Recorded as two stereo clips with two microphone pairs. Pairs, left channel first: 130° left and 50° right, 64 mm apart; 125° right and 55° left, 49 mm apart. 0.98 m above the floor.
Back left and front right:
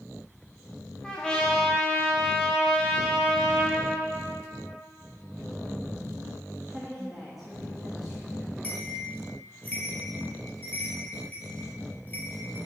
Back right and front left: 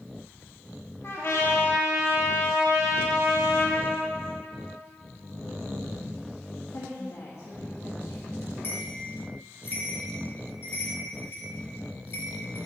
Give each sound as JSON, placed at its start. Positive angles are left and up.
{"t": 1.0, "sound": "a trumpet", "azimuth_deg": -155, "distance_m": 1.8}
{"t": 6.7, "sound": "a woman speaking", "azimuth_deg": -135, "distance_m": 1.5}
{"t": 8.6, "sound": "a bell", "azimuth_deg": -165, "distance_m": 2.5}